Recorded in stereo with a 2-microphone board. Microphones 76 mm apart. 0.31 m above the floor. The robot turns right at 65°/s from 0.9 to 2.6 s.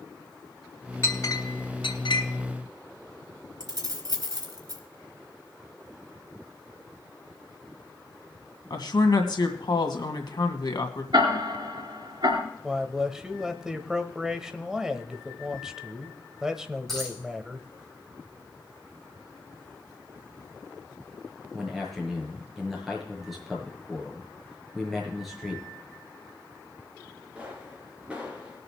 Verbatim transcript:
I swear not to see Paul's own account of the opera. Why, bless you, let the appropriation lag if it wants to. That's no great matter. One afternoon, in the height of this public quarrel, we met in the street.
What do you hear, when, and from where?
1.0 s a clink: 30° left (ahead or behind), 2.5 m; by 2.2 s 70° left (ahead or behind), 2.5 m
3.6 s keys jangling: 55° right (ahead or behind), 1.9 m
8.7 s a woman speaking: 60° left (ahead or behind), 2 m
11.1 s ticking: 60° right (ahead or behind), 3.5 m
12.6 s a man speaking: 5° right (ahead or behind), 1.1 m
16.9 s a dropped coin: 5° left (ahead or behind), 8 m
21.5 s a man speaking: centre (ahead or behind), 5.5 m
27.4 s a pop: 15° right (ahead or behind), 3.5 m